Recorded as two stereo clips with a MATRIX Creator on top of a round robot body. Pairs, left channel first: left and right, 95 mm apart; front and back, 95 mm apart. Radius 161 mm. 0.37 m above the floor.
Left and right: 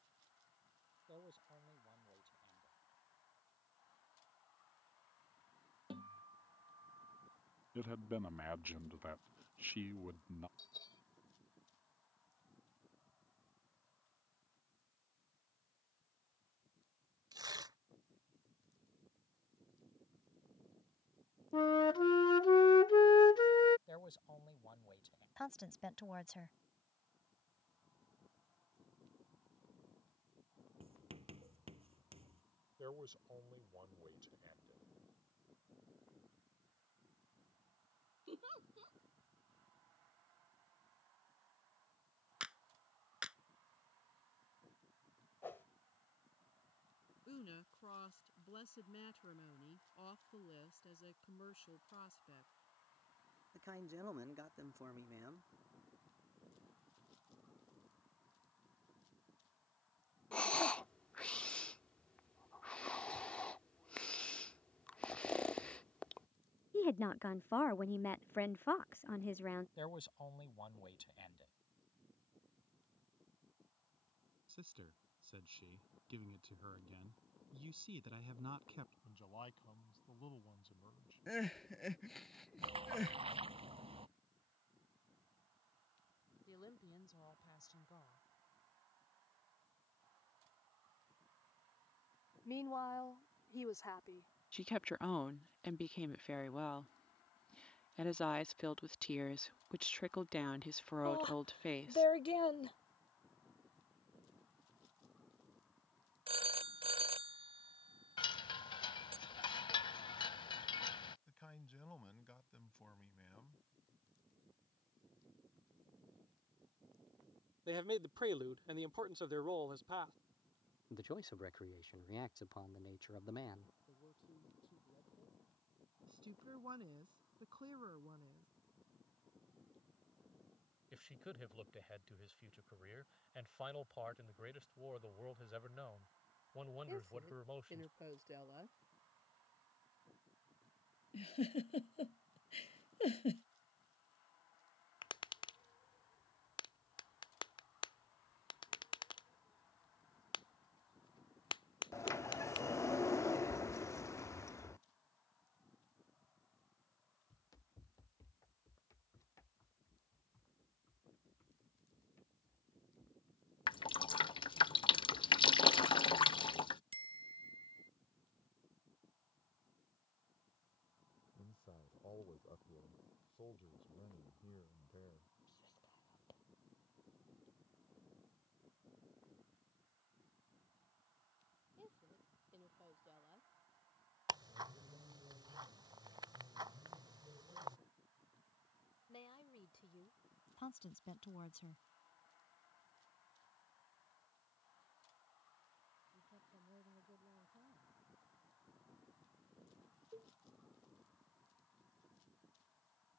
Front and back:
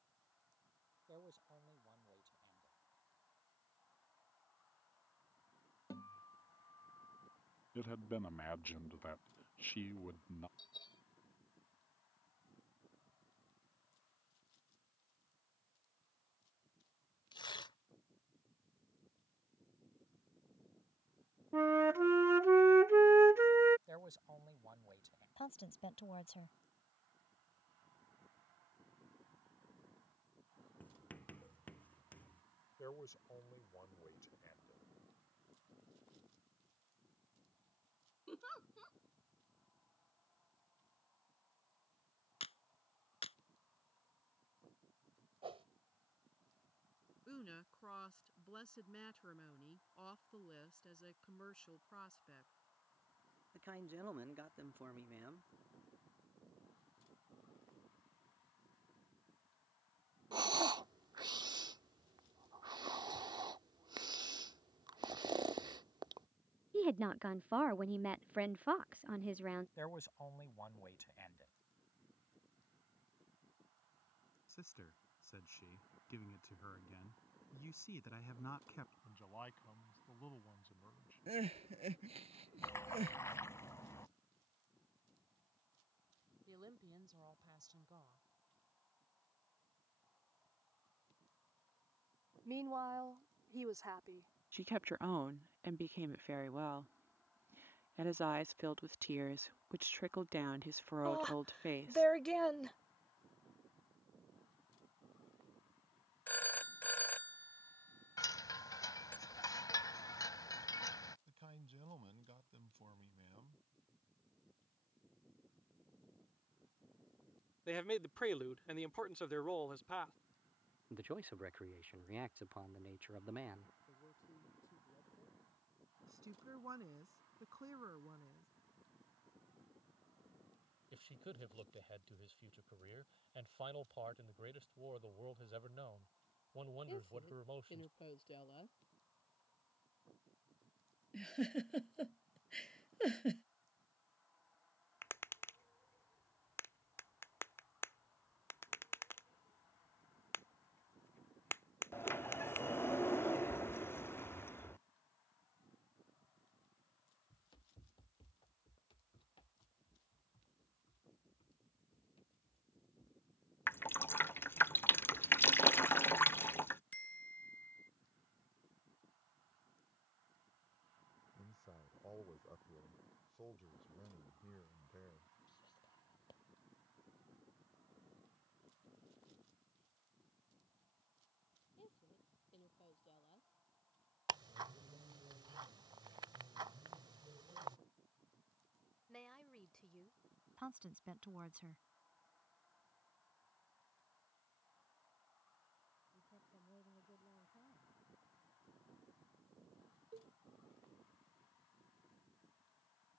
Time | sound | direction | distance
1.1 | a man speaking | 130° right | ?
5.9 | a guitar | 60° right | ?
7.8 | a man speaking | 45° right | ?
10.6 | a bell | 40° left | ?
17.3 | tearing paper | 40° right | ?
21.5 | a flute | 115° left | ?
23.9 | a man speaking | 130° left | ?
25.4 | a woman speaking | 5° left | ?
30.8 | writing | 75° right | ?
32.8 | a man speaking | 55° right | ?
38.3 | a giggle | 85° right | ?
42.4 | a clap | 10° right | ?
45.4 | a whoosh | 160° left | ?
47.3 | a woman speaking | 80° left | ?
53.5 | a man speaking | 125° right | ?
60.3 | breathing | 165° left | ?
66.7 | a woman speaking | 125° left | ?
69.8 | a man speaking | 65° left | ?
74.5 | a man speaking | 65° right | ?
79.0 | a man speaking | 75° left | ?
81.3 | crying | straight behind | ?
82.6 | a splash | 65° right | ?
86.5 | a woman speaking | 135° left | ?
92.5 | a woman speaking | 135° left | ?
94.5 | a woman speaking | 155° left | ?
101.0 | a woman speaking | 85° left | ?
106.3 | a phone ringing | 70° right | ?
108.2 | a chime | 55° left | ?
111.3 | a man speaking | 170° left | ?
117.7 | a man speaking | 75° right | ?
120.9 | a man speaking | 110° left | ?
123.9 | a man speaking | 55° left | ?
126.1 | a woman speaking | 125° right | ?
130.9 | a man speaking | 170° right | ?
136.9 | a woman speaking | 30° right | ?
141.1 | a giggle | 85° left | ?
145.0 | tapping | 65° left | ?
151.9 | a sliding door | 55° left | ?
157.3 | running footsteps | 40° left | ?
163.7 | dripping | 65° left | ?
166.9 | a bell | 75° right | ?
171.3 | a man speaking | 90° left | ?
175.5 | whispering | 45° left | ?
181.8 | a woman speaking | 15° right | ?
184.3 | ticking | 135° right | ?
189.1 | a woman speaking | 80° left | ?
190.6 | a woman speaking | 105° left | ?
196.1 | a woman speaking | 65° right | ?
200.1 | a cowbell | 140° right | ?